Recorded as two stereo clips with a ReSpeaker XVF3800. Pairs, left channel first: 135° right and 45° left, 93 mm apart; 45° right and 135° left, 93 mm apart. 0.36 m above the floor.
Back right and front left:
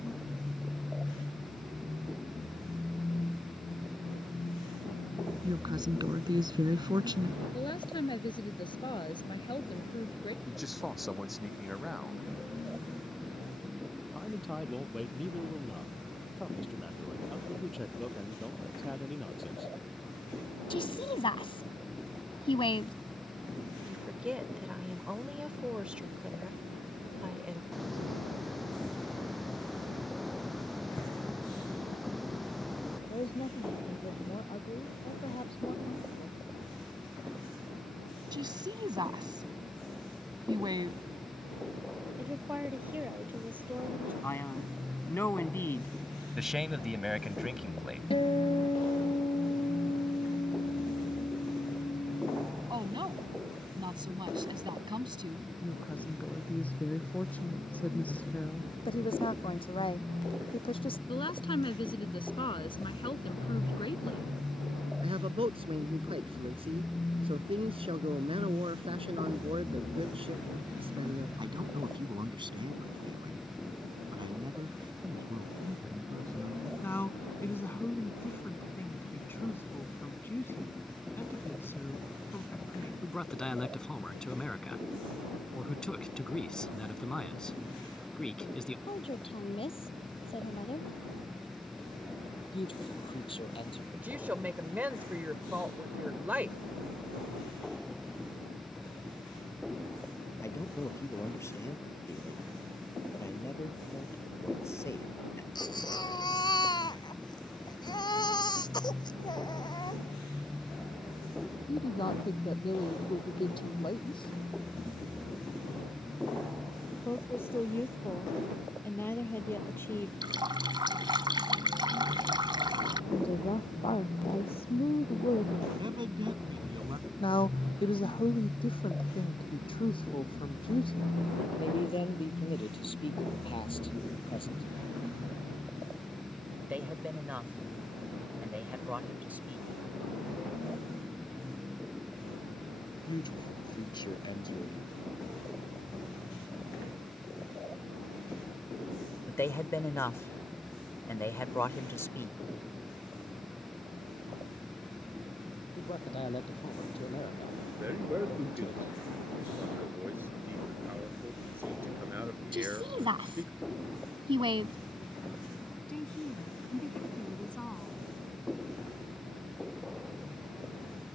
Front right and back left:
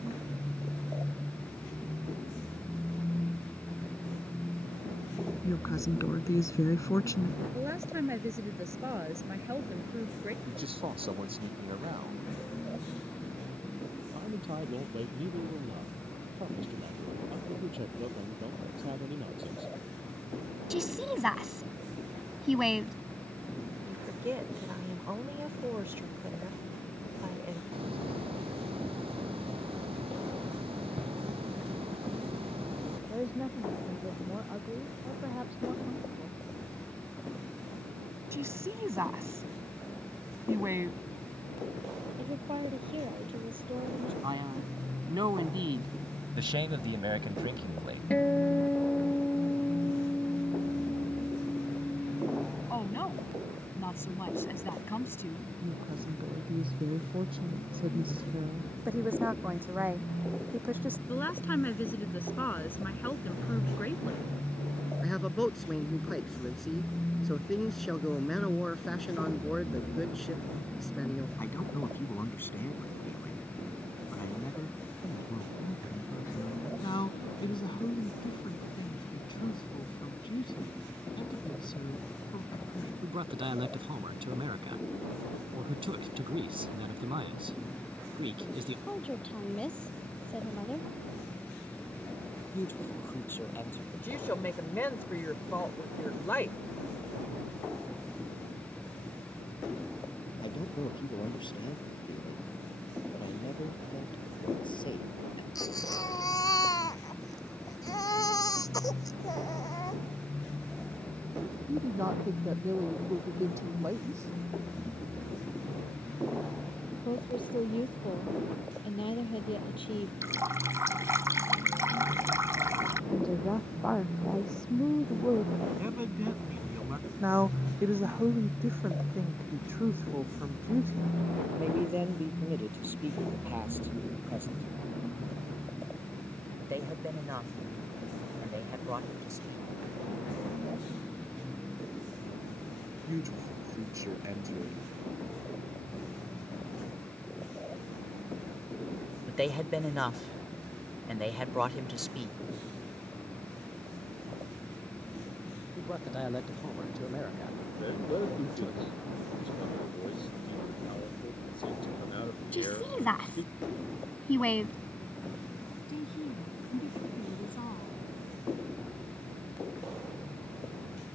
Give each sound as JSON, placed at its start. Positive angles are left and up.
{"t": 5.4, "sound": "a woman speaking", "azimuth_deg": 10}
{"t": 7.5, "sound": "a woman speaking", "azimuth_deg": -165}
{"t": 10.4, "sound": "a man speaking", "azimuth_deg": 135}
{"t": 14.1, "sound": "a man speaking", "azimuth_deg": 135}
{"t": 20.7, "sound": "a woman speaking", "azimuth_deg": -140}
{"t": 23.9, "sound": "a woman speaking", "azimuth_deg": 110}
{"t": 27.7, "sound": "a hiss", "azimuth_deg": 135}
{"t": 33.1, "sound": "a woman speaking", "azimuth_deg": -150}
{"t": 38.3, "sound": "a woman speaking", "azimuth_deg": 75}
{"t": 42.2, "sound": "a woman speaking", "azimuth_deg": 115}
{"t": 44.2, "sound": "a man speaking", "azimuth_deg": 160}
{"t": 46.4, "sound": "a man speaking", "azimuth_deg": 130}
{"t": 48.1, "sound": "a guitar", "azimuth_deg": -120}
{"t": 52.7, "sound": "a woman speaking", "azimuth_deg": 20}
{"t": 55.6, "sound": "a woman speaking", "azimuth_deg": 150}
{"t": 58.9, "sound": "a woman speaking", "azimuth_deg": -155}
{"t": 61.1, "sound": "a woman speaking", "azimuth_deg": -110}
{"t": 65.0, "sound": "a man speaking", "azimuth_deg": 45}
{"t": 71.4, "sound": "a man speaking", "azimuth_deg": 20}
{"t": 75.0, "sound": "a man speaking", "azimuth_deg": 0}
{"t": 76.8, "sound": "a woman speaking", "azimuth_deg": -70}
{"t": 83.0, "sound": "a man speaking", "azimuth_deg": 145}
{"t": 88.9, "sound": "a woman speaking", "azimuth_deg": -125}
{"t": 92.5, "sound": "a man speaking", "azimuth_deg": -110}
{"t": 93.9, "sound": "a woman speaking", "azimuth_deg": -5}
{"t": 100.4, "sound": "a man speaking", "azimuth_deg": -75}
{"t": 105.5, "sound": "a baby crying", "azimuth_deg": -95}
{"t": 111.7, "sound": "a woman speaking", "azimuth_deg": -165}
{"t": 117.0, "sound": "a woman speaking", "azimuth_deg": -70}
{"t": 120.2, "sound": "a running tap", "azimuth_deg": 80}
{"t": 123.1, "sound": "a woman speaking", "azimuth_deg": -125}
{"t": 125.8, "sound": "a man speaking", "azimuth_deg": 70}
{"t": 127.2, "sound": "a woman speaking", "azimuth_deg": -160}
{"t": 131.6, "sound": "a man speaking", "azimuth_deg": -155}
{"t": 136.6, "sound": "a man speaking", "azimuth_deg": 105}
{"t": 143.1, "sound": "a man speaking", "azimuth_deg": -170}
{"t": 149.3, "sound": "a man speaking", "azimuth_deg": -140}
{"t": 155.8, "sound": "a man speaking", "azimuth_deg": -130}
{"t": 157.8, "sound": "a man speaking", "azimuth_deg": -20}
{"t": 162.5, "sound": "a woman speaking", "azimuth_deg": 30}
{"t": 165.9, "sound": "a woman speaking", "azimuth_deg": -55}